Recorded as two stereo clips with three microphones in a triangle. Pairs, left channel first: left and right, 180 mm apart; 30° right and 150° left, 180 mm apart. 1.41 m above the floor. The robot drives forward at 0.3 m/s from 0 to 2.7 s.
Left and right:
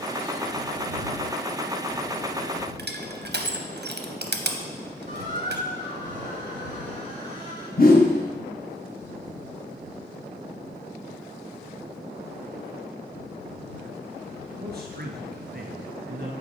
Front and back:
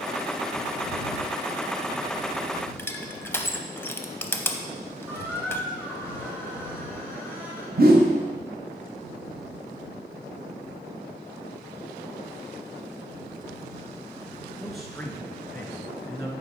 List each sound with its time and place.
2.8 s crushing: 110° right, 0.6 m
5.1 s a squeak: 130° right, 1.8 m
7.8 s a whoosh: 120° left, 0.9 m
14.6 s a man speaking: 120° right, 1.3 m